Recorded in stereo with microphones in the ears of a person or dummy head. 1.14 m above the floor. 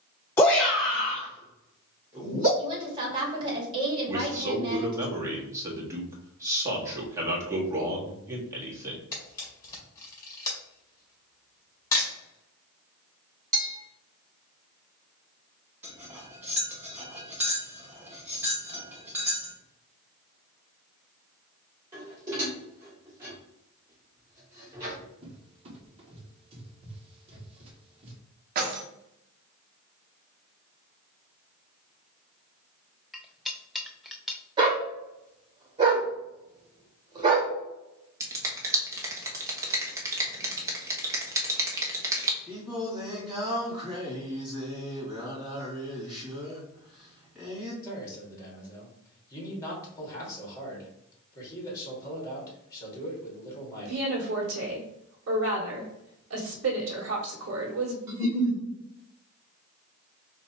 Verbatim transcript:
He went to South Africa as aide and With so right-hand good a man. memory, said the Duke, Sancho cannot go wrong in anything. People think I'm crazy, but I'm not really sure. And you Sir, said the damozel, you need not to pull half so hard, for he that shall pull it out shall do it with little might. Pianoforte, or rather, a spinet or harpsichord, was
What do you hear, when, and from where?
0.4 s a shout: 15° left (ahead or behind), 0.7 m; by 2.5 s 25° right (ahead or behind), 2.5 m
2.6 s a woman speaking: 25° right (ahead or behind), 1.9 m
4.1 s a man speaking: 15° right (ahead or behind), 1.6 m
9.1 s a camera shutter: 20° left (ahead or behind), 2 m
13.5 s a bell: 20° right (ahead or behind), 2 m
15.8 s cutlery clinking: 10° right (ahead or behind), 1.5 m
21.9 s dishes clattering: 20° right (ahead or behind), 2 m
25.2 s a cupboard door: 35° right (ahead or behind), 1.4 m
28.6 s keys jangling: 55° right (ahead or behind), 1.1 m
33.1 s cutlery clinking: centre (ahead or behind), 0.6 m
34.6 s a dog barking: 25° right (ahead or behind), 1.8 m
38.2 s a finger snap: 20° right (ahead or behind), 1.1 m
42.5 s singing: 5° right (ahead or behind), 2.5 m
47.8 s a man speaking: 15° left (ahead or behind), 2 m
53.8 s a woman speaking: 70° right (ahead or behind), 1.2 m
58.1 s a giggle: 20° right (ahead or behind), 1.7 m